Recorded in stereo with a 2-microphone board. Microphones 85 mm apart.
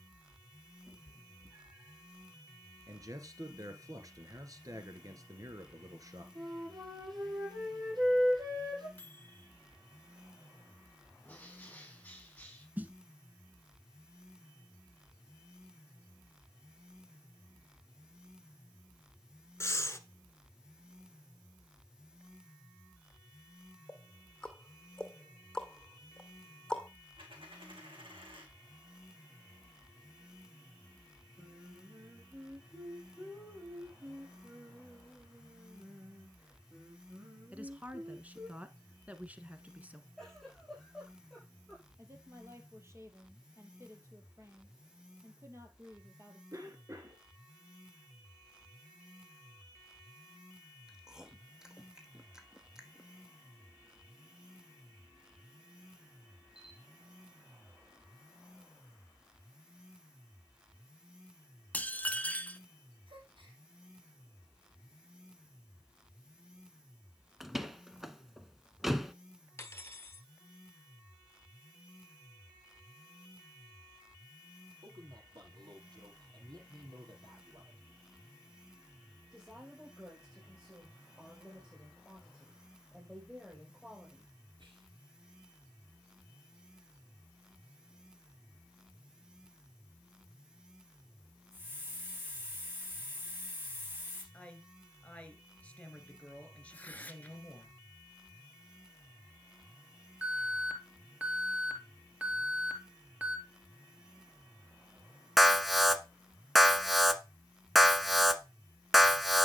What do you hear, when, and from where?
0.9 s a cat meowing: 25° right (ahead or behind), 4.5 m; by 2.0 s 30° right (ahead or behind), 6 m
2.9 s a man speaking: 45° right (ahead or behind), 1.7 m
6.3 s a flute: 55° right (ahead or behind), 5 m
9.0 s a microwave: 20° left (ahead or behind), 1.5 m
11.2 s a bird: 15° left (ahead or behind), 2.5 m
12.8 s a snare drum: 20° right (ahead or behind), 0.6 m
19.6 s breathing: 30° left (ahead or behind), 1.1 m
23.9 s ticking: 10° left (ahead or behind), 2 m
27.2 s a dropped coin: 80° right, 3.5 m
31.4 s singing: 20° right (ahead or behind), 7 m
37.5 s a woman speaking: 15° right (ahead or behind), 1.2 m
40.2 s a giggle: 5° left (ahead or behind), 7 m
42.0 s a woman speaking: 30° right (ahead or behind), 3 m
46.5 s a cough: 40° right (ahead or behind), 1.6 m
50.9 s chewing: 10° right (ahead or behind), 1.6 m
56.5 s a camera shutter: 10° right (ahead or behind), 4.5 m
61.7 s dishes clattering: 20° left (ahead or behind), 0.8 m
63.1 s a gasp: 75° right (ahead or behind), 3.5 m
67.4 s a door slam: 5° right (ahead or behind), 0.8 m
69.6 s cutlery clinking: 30° left (ahead or behind), 1.3 m
74.8 s a man speaking: 60° right (ahead or behind), 4.5 m
79.3 s a woman speaking: 5° right (ahead or behind), 5.5 m
84.6 s whispering: 70° right (ahead or behind), 4 m
91.5 s a hiss: 25° right (ahead or behind), 6.5 m
94.3 s a man speaking: 15° left (ahead or behind), 2 m
96.7 s tearing paper: 20° left (ahead or behind), 1.0 m
100.2 s an alarm: 20° right (ahead or behind), 2.5 m
105.4 s an alarm: centre (ahead or behind), 1.0 m